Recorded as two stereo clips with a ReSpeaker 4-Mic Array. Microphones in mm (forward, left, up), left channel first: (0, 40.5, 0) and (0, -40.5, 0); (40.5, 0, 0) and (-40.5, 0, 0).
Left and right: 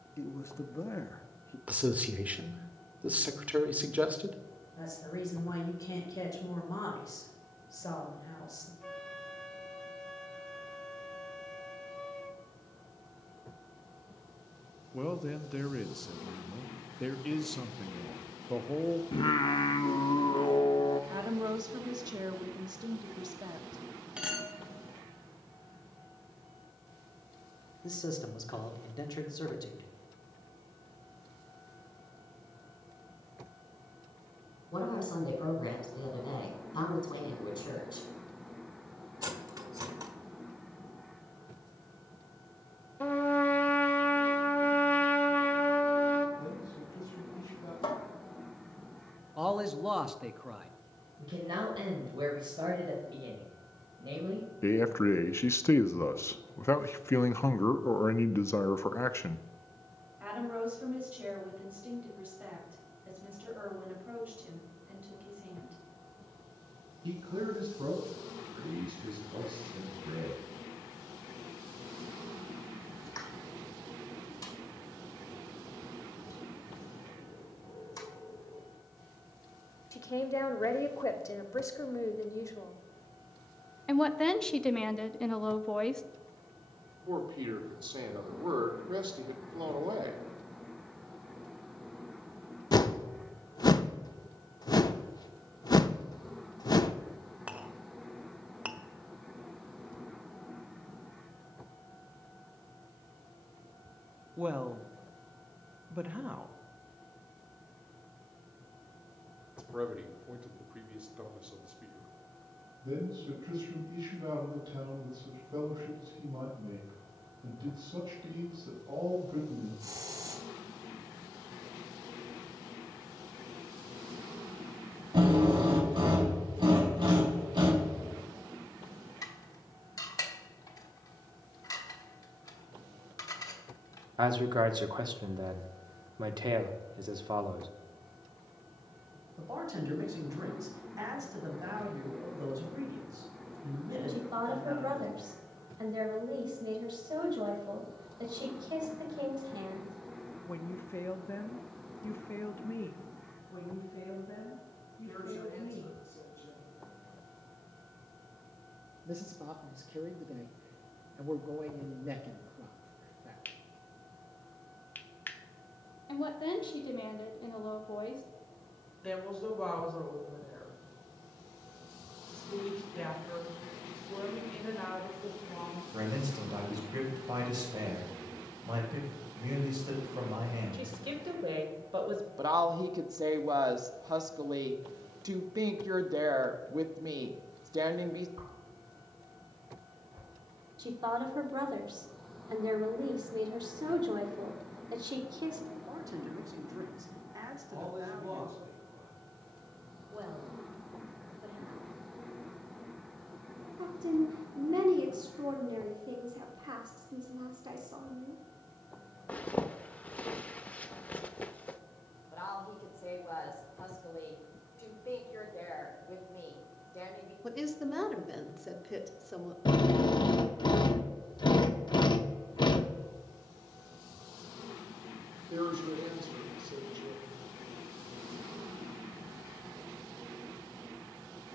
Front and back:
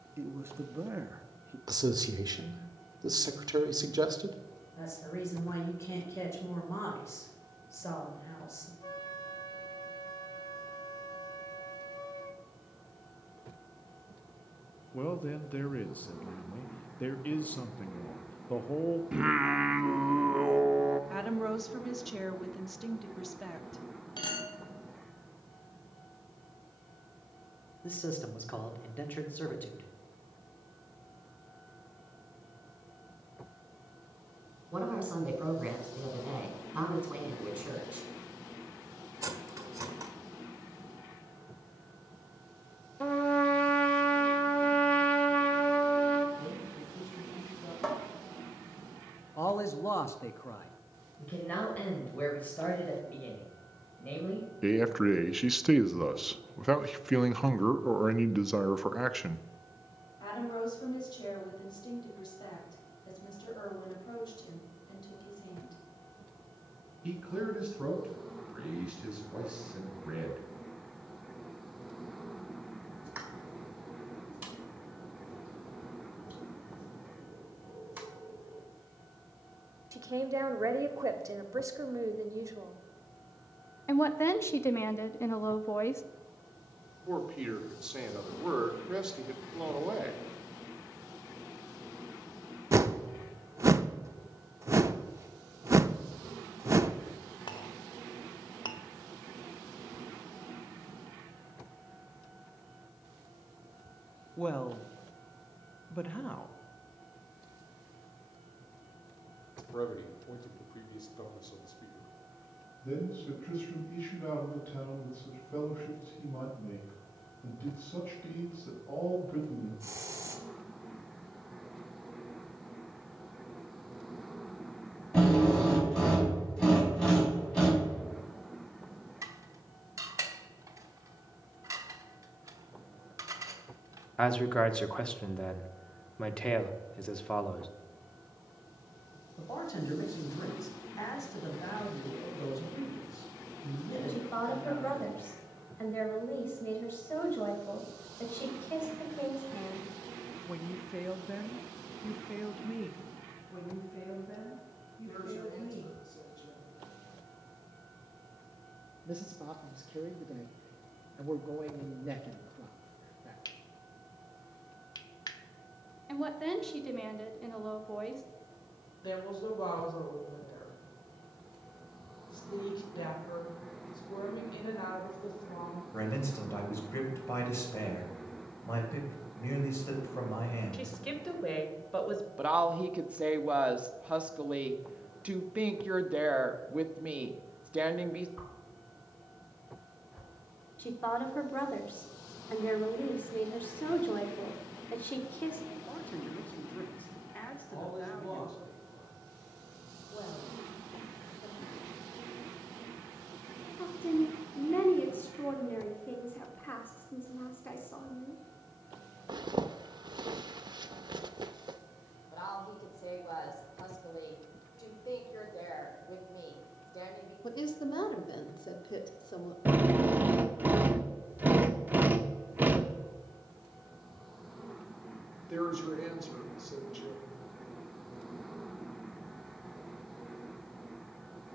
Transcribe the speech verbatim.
It was the Bar Association, the secretary suggested. That's the reason why you can't catch more mice, Solemn House. Well, then there is, said Lindley. There is something wrong. The whole... Adam rose from his chair with instinctive respect. This system was called indentured servitude. One of our Sunday programs the other day found its way into a church. All is lost, they cried. We can now end where we started at the beginning, namely... Day after day, she stays thus, without feeling hunger or any desire for action. Adam rose from his chair with instinctive respect as Mister Irwin approached him and took his hand. He cleared his throat, raised his voice, and read. She came down ready equipped in a brisker mood than usual. And what then? She demanded in a low voice. Before Peter could say another word, Kresge had flown away. Well, but how? Brevity pointed the previous dumbness of the speaker. Then Sir Tristram issued out of the town with such fellowships he might make, and did such deeds that all Britain As regards your question, then, my tale is as follows. The bartender mixing drinks adds to the value of those ingredients. She thought of her brothers, and their release made her so joyful that she kissed the king's hand. When you failed them, you failed me. When you failed them, you There's failed me. Answer, said Jim. Missus Spofford has carried the day, and we're going in neck and crop. And what then? She demanded in a low voice. There was a Wowzer over there. Sleep scattered, swerving in and out of the throng. For an instant I was gripped by despair. My pick nearly slipped from my hand. She skipped away, but was... But all he could say was, huskily, to think you're there with me, standing be... She thought of her brothers, and their release made her so joyful that she kissed... Bartender mixing drinks adds to all the value. Well, Captain, many extraordinary things have passed since last I saw you. But all he could say was, huskily, to think you're there with me, standing be- What is the matter, then? Said Pitt, somewhat... There's your answer, said Jim.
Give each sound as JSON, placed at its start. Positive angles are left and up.
{"t": 0.2, "sound": "a man speaking", "azimuth_deg": 135, "distance_m": 0.8}
{"t": 1.7, "sound": "a man speaking", "azimuth_deg": -160, "distance_m": 1.0}
{"t": 4.8, "sound": "a woman speaking", "azimuth_deg": 50, "distance_m": 3.0}
{"t": 8.8, "sound": "a flute", "azimuth_deg": 10, "distance_m": 1.1}
{"t": 14.9, "sound": "a man speaking", "azimuth_deg": 10, "distance_m": 0.6}
{"t": 19.1, "sound": "singing", "azimuth_deg": 105, "distance_m": 0.7}
{"t": 21.1, "sound": "a woman speaking", "azimuth_deg": -90, "distance_m": 1.3}
{"t": 24.2, "sound": "a clink", "azimuth_deg": -15, "distance_m": 2.5}
{"t": 27.8, "sound": "a man speaking", "azimuth_deg": 65, "distance_m": 1.5}
{"t": 34.7, "sound": "a woman speaking", "azimuth_deg": 105, "distance_m": 3.5}
{"t": 39.2, "sound": "cutlery clinking", "azimuth_deg": -130, "distance_m": 1.2}
{"t": 43.0, "sound": "a trumpet", "azimuth_deg": 55, "distance_m": 1.0}
{"t": 46.4, "sound": "a man speaking", "azimuth_deg": 55, "distance_m": 4.5}
{"t": 47.8, "sound": "a cupboard door", "azimuth_deg": 85, "distance_m": 1.5}
{"t": 49.4, "sound": "a man speaking", "azimuth_deg": -10, "distance_m": 0.7}
{"t": 51.2, "sound": "a man speaking", "azimuth_deg": -70, "distance_m": 2.5}
{"t": 54.6, "sound": "a man speaking", "azimuth_deg": 100, "distance_m": 0.5}
{"t": 60.2, "sound": "a woman speaking", "azimuth_deg": -20, "distance_m": 4.0}
{"t": 67.0, "sound": "a man speaking", "azimuth_deg": -100, "distance_m": 5.5}
{"t": 73.0, "sound": "a pop", "azimuth_deg": 115, "distance_m": 1.9}
{"t": 79.9, "sound": "a woman speaking", "azimuth_deg": 135, "distance_m": 1.2}
{"t": 83.9, "sound": "a woman speaking", "azimuth_deg": 15, "distance_m": 0.6}
{"t": 87.1, "sound": "a man speaking", "azimuth_deg": -100, "distance_m": 1.7}
{"t": 92.7, "sound": "a whoosh", "azimuth_deg": 130, "distance_m": 0.5}
{"t": 97.5, "sound": "a clink", "azimuth_deg": -15, "distance_m": 0.7}
{"t": 104.4, "sound": "a woman speaking", "azimuth_deg": -50, "distance_m": 0.8}
{"t": 109.6, "sound": "a man speaking", "azimuth_deg": -15, "distance_m": 1.9}
{"t": 112.8, "sound": "a man speaking", "azimuth_deg": -65, "distance_m": 4.0}
{"t": 119.8, "sound": "a hiss", "azimuth_deg": -125, "distance_m": 1.8}
{"t": 125.1, "sound": "a drill", "azimuth_deg": -80, "distance_m": 5.0}
{"t": 129.2, "sound": "dishes clattering", "azimuth_deg": 135, "distance_m": 0.9}
{"t": 134.2, "sound": "a man speaking", "azimuth_deg": -75, "distance_m": 1.1}
{"t": 139.4, "sound": "a man speaking", "azimuth_deg": -45, "distance_m": 3.5}
{"t": 144.1, "sound": "a woman speaking", "azimuth_deg": -60, "distance_m": 3.0}
{"t": 150.5, "sound": "a woman speaking", "azimuth_deg": 90, "distance_m": 0.8}
{"t": 153.5, "sound": "a woman speaking", "azimuth_deg": 55, "distance_m": 7.0}
{"t": 155.1, "sound": "a woman speaking", "azimuth_deg": 35, "distance_m": 5.5}
{"t": 159.1, "sound": "a man speaking", "azimuth_deg": -120, "distance_m": 1.0}
{"t": 163.4, "sound": "cutlery clinking", "azimuth_deg": 25, "distance_m": 0.9}
{"t": 166.1, "sound": "a woman speaking", "azimuth_deg": 85, "distance_m": 1.2}
{"t": 169.0, "sound": "a woman speaking", "azimuth_deg": 15, "distance_m": 3.5}
{"t": 175.9, "sound": "a man speaking", "azimuth_deg": -55, "distance_m": 3.0}
{"t": 180.7, "sound": "a woman speaking", "azimuth_deg": -80, "distance_m": 2.0}
{"t": 182.4, "sound": "a woman speaking", "azimuth_deg": -110, "distance_m": 1.0}
{"t": 188.4, "sound": "a whoosh", "azimuth_deg": -90, "distance_m": 2.5}
{"t": 190.8, "sound": "a woman speaking", "azimuth_deg": -65, "distance_m": 1.8}
{"t": 195.8, "sound": "a man speaking", "azimuth_deg": -65, "distance_m": 1.4}
{"t": 197.7, "sound": "a man speaking", "azimuth_deg": -35, "distance_m": 3.5}
{"t": 200.1, "sound": "a woman speaking", "azimuth_deg": -30, "distance_m": 3.0}
{"t": 203.8, "sound": "a woman speaking", "azimuth_deg": -65, "distance_m": 1.3}
{"t": 209.3, "sound": "a zipper", "azimuth_deg": 160, "distance_m": 0.5}
{"t": 212.3, "sound": "a woman speaking", "azimuth_deg": 35, "distance_m": 3.0}
{"t": 217.4, "sound": "a woman speaking", "azimuth_deg": 0, "distance_m": 1.4}
{"t": 219.7, "sound": "a drill", "azimuth_deg": 115, "distance_m": 0.6}
{"t": 225.5, "sound": "a woman speaking", "azimuth_deg": -95, "distance_m": 3.0}